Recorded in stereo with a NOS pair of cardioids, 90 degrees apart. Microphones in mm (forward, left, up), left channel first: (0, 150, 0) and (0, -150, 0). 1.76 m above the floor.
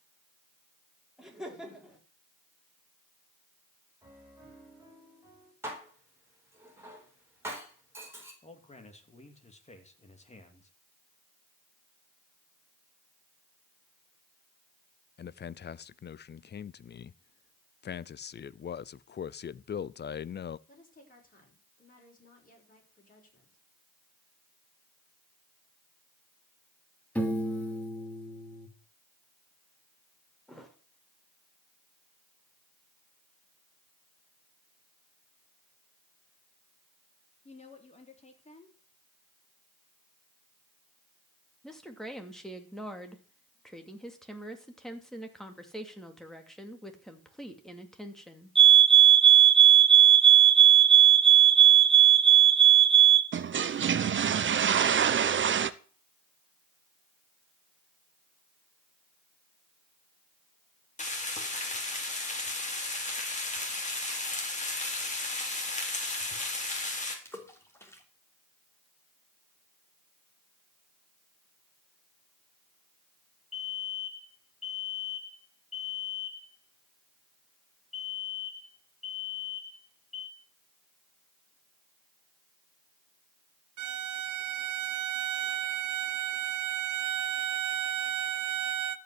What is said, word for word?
Old Grannis leaned his face in his hands. And a fantastic notion came to me. Fantasy it was, of course, yet built, I know. Let us take our time. The matter is not yet ripe for judgment. You know what you undertake, then? Mister Graham she ignored, treating his timorous attempts in a conversational direction with complete inattention.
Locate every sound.
1.2 s laughter: straight ahead, 5 m
4.0 s a piano: 10° right, 5 m
5.6 s dishes clattering: 10° right, 4.5 m
8.4 s a man speaking: 20° left, 3 m
15.2 s a man speaking: 35° left, 0.6 m
20.7 s a woman speaking: 25° left, 6 m
27.1 s a piano: 5° left, 3 m
30.5 s a thud: straight ahead, 3.5 m
37.5 s a woman speaking: 20° left, 3 m
41.6 s a woman speaking: straight ahead, 2.5 m
48.5 s a fire alarm: 15° right, 2 m
53.3 s a toilet flushing: 40° right, 0.8 m
61.0 s frying: 25° left, 3.5 m
67.2 s a splash: 10° left, 3 m
73.5 s a fire alarm: 20° left, 5.5 m
83.8 s a violin: 70° right, 0.9 m